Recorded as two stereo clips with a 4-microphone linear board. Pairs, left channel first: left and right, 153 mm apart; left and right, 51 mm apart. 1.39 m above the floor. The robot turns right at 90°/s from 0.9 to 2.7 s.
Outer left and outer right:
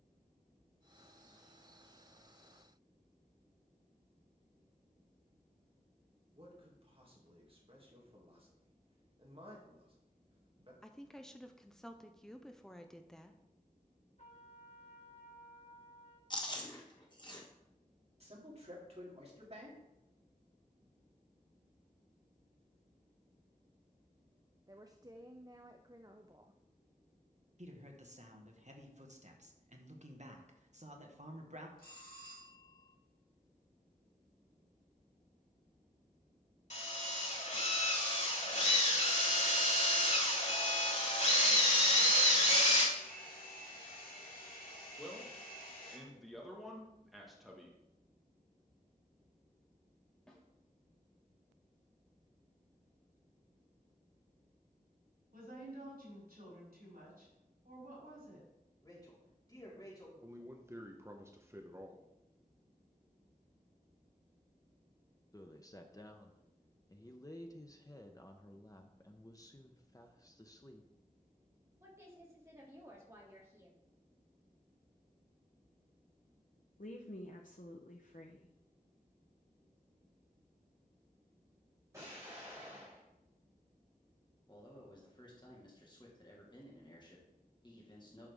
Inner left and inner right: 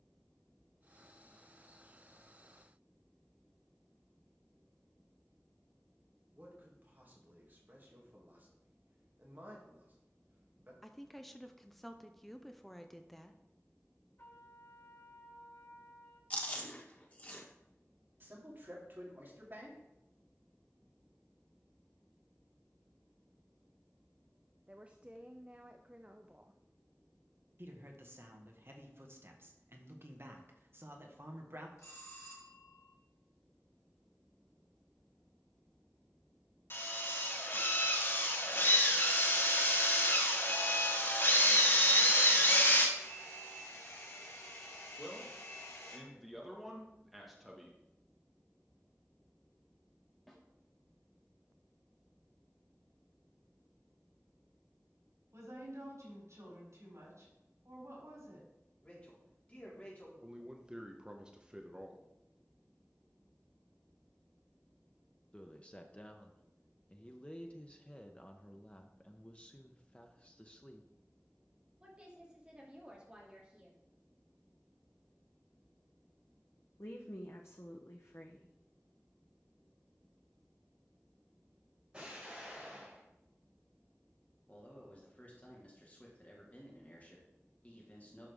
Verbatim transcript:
What could possibly express your philosophy and my philosophy? But I think I should have consulted you before I did that. Simple trip to an oyster bank? They were staying now at Grenoble. Peter heard the sound of heavy footsteps and, looking back, saw that Farmer Brown... Well, and the other one? Asked Tubby. Was I indulging the children too much? Or what was it? Rachel, dear Rachel. Only one theory promised to fit it all. So they sat down, and he laid his head on her lap and was soon fast asleep. What business is it of yours while you're here? Leave me absolutely free. Although it was the first time Mister Swift had ever been in an airship, he evinced no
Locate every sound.
6.3 s a man speaking: 40° right (ahead or behind), 2 m
10.8 s a woman speaking: 5° left (ahead or behind), 0.6 m
14.2 s a trumpet: 50° left (ahead or behind), 1.8 m
16.3 s chewing: 30° left (ahead or behind), 1.4 m
18.2 s a man speaking: 40° right (ahead or behind), 2.5 m
24.7 s a woman speaking: 25° right (ahead or behind), 0.5 m
27.6 s a man speaking: 50° right (ahead or behind), 1.4 m
31.8 s a bell: 75° left (ahead or behind), 2 m
36.7 s a drill: 55° left (ahead or behind), 3.5 m
43.0 s a hair dryer: 80° left, 2.5 m
45.0 s a man speaking: centre (ahead or behind), 1.4 m
50.3 s a snare drum: 5° left (ahead or behind), 2 m
55.3 s a woman speaking: 75° right (ahead or behind), 5 m
58.8 s a man speaking: 25° left (ahead or behind), 4 m
60.2 s a man speaking: 15° right (ahead or behind), 0.8 m
65.3 s a man speaking: 25° left (ahead or behind), 0.7 m
71.8 s a woman speaking: 20° right (ahead or behind), 2.5 m
76.8 s a woman speaking: 60° left (ahead or behind), 0.7 m
81.9 s an explosion: 20° right (ahead or behind), 5 m
84.5 s a man speaking: 30° left (ahead or behind), 1.6 m